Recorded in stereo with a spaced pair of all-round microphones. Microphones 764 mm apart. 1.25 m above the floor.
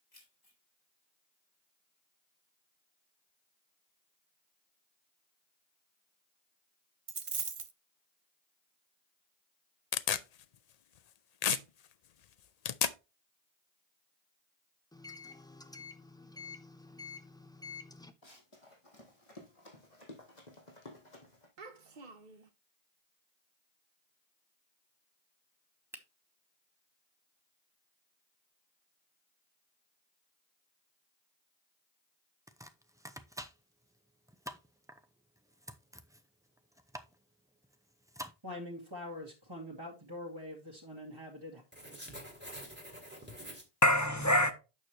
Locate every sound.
0.1 s keys jangling: 65° left (ahead or behind), 3.5 m
7.1 s a dropped coin: 45° right (ahead or behind), 0.7 m
9.9 s tearing paper: 60° left (ahead or behind), 0.6 m
14.9 s a microwave: 5° left (ahead or behind), 0.7 m
18.2 s running footsteps: 35° left (ahead or behind), 2.5 m; by 21.5 s 65° left (ahead or behind), 3.5 m
21.6 s a child speaking: 80° right, 0.9 m
25.9 s a finger snap: 5° right (ahead or behind), 1.1 m
32.5 s chopping: 5° right (ahead or behind), 0.6 m
38.4 s a man speaking: 30° right (ahead or behind), 1.9 m
41.7 s writing: 15° right (ahead or behind), 2.5 m
43.8 s a dog barking: 25° left (ahead or behind), 0.7 m